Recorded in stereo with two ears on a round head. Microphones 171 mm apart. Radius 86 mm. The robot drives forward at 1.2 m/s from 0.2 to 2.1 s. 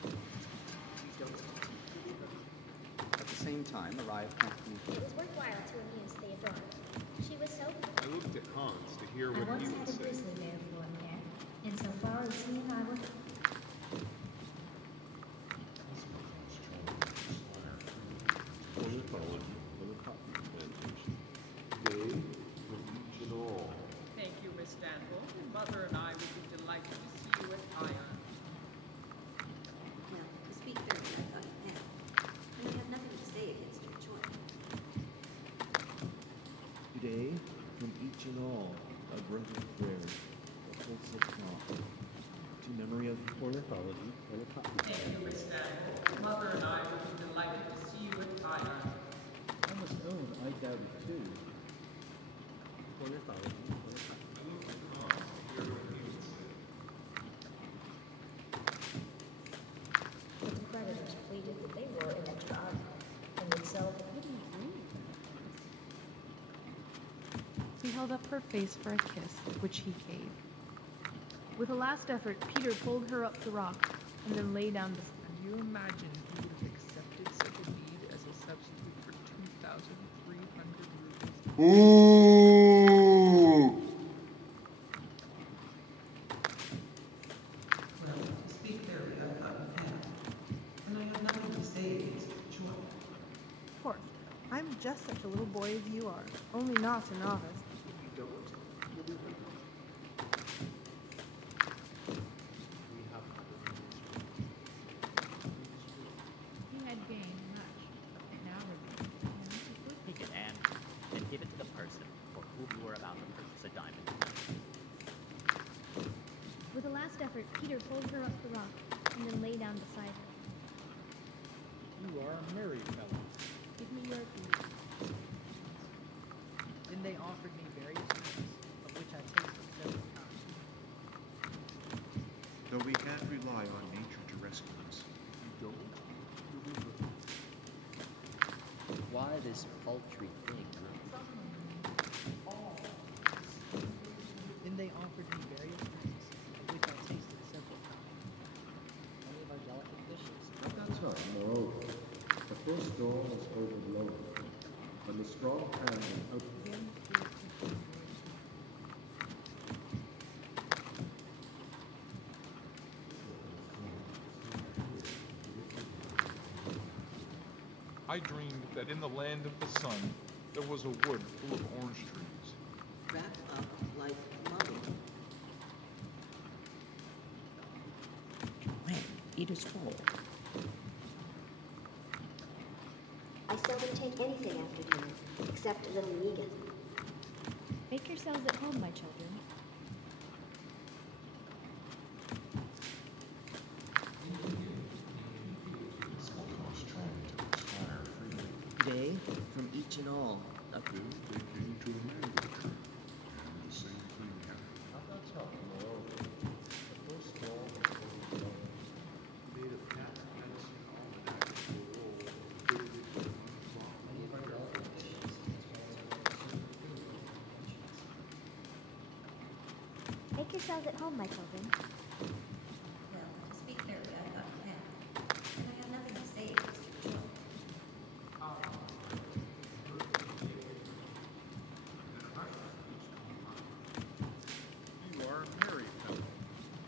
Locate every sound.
0.9 s a man speaking: 70° left (ahead or behind), 2.5 m; by 2.4 s 50° left (ahead or behind), 3 m
3.2 s a man speaking: 15° left (ahead or behind), 1.3 m
4.9 s a woman speaking: 40° left (ahead or behind), 2.5 m
8.0 s a man speaking: 45° left (ahead or behind), 1.8 m
9.3 s a woman speaking: 25° left (ahead or behind), 4.5 m
15.9 s a man speaking: 40° right (ahead or behind), 4 m
18.8 s a man speaking: 30° right (ahead or behind), 1.2 m
21.7 s a man speaking: 15° right (ahead or behind), 2.5 m
24.2 s a woman speaking: 65° right (ahead or behind), 1.7 m
30.1 s a woman speaking: 55° right (ahead or behind), 2.5 m
36.9 s a man speaking: 45° right (ahead or behind), 1.1 m
43.4 s a man speaking: 35° left (ahead or behind), 0.9 m
44.8 s a woman speaking: 70° right (ahead or behind), 7 m
49.7 s a man speaking: 25° right (ahead or behind), 1.6 m
53.0 s a man speaking: 60° left (ahead or behind), 1.0 m
54.3 s a man speaking: 50° right (ahead or behind), 7.5 m
60.5 s a woman speaking: 30° left (ahead or behind), 3 m
64.1 s a woman speaking: 35° right (ahead or behind), 1.7 m
67.8 s a woman speaking: 5° right (ahead or behind), 0.5 m
71.6 s a woman speaking: 10° right (ahead or behind), 0.6 m
75.2 s a woman speaking: 55° left (ahead or behind), 0.6 m
81.6 s a shout: 15° right (ahead or behind), 0.6 m
88.0 s a woman speaking: 80° right, 5 m
93.8 s a woman speaking: 15° left (ahead or behind), 0.7 m
97.9 s a man speaking: 5° right (ahead or behind), 3 m
102.8 s a man speaking: 5° left (ahead or behind), 3.5 m
106.7 s a woman speaking: 55° right (ahead or behind), 1.1 m
110.1 s a man speaking: 10° left (ahead or behind), 0.7 m
116.7 s a woman speaking: 35° left (ahead or behind), 0.5 m
122.0 s a man speaking: 40° right (ahead or behind), 0.7 m
123.8 s a woman speaking: 35° right (ahead or behind), 1.0 m
126.9 s a man speaking: 5° right (ahead or behind), 0.9 m
132.7 s a man speaking: 65° right (ahead or behind), 1.3 m
135.2 s a man speaking: 20° left (ahead or behind), 2.5 m
139.1 s a man speaking: 50° left (ahead or behind), 1.4 m
141.1 s a woman speaking: 10° left (ahead or behind), 6 m
144.6 s a man speaking: 40° right (ahead or behind), 0.5 m
149.2 s a man speaking: 30° right (ahead or behind), 1.0 m
150.6 s a man speaking: 65° right (ahead or behind), 1.6 m
156.6 s a woman speaking: 50° left (ahead or behind), 1.2 m
163.1 s a man speaking: 30° right (ahead or behind), 9 m
168.1 s a man speaking: 5° left (ahead or behind), 0.9 m
173.0 s a woman speaking: 65° left (ahead or behind), 2.5 m
178.6 s a woman speaking: 35° left (ahead or behind), 0.8 m
183.5 s a woman speaking: 20° left (ahead or behind), 2.5 m
187.9 s a woman speaking: 35° right (ahead or behind), 0.7 m
194.2 s a man speaking: 70° right (ahead or behind), 6 m
196.1 s a man speaking: 5° right (ahead or behind), 6 m
198.8 s a man speaking: 60° right (ahead or behind), 0.9 m
200.9 s a man speaking: 55° right (ahead or behind), 2.0 m
204.9 s a man speaking: 25° left (ahead or behind), 3.5 m
209.5 s a man speaking: 55° right (ahead or behind), 3 m
214.0 s a man speaking: 50° right (ahead or behind), 5 m
220.4 s a woman speaking: 15° left (ahead or behind), 0.9 m
223.1 s a woman speaking: 55° right (ahead or behind), 5 m
228.4 s a man speaking: 20° left (ahead or behind), 10 m
235.0 s a man speaking: 65° left (ahead or behind), 1.1 m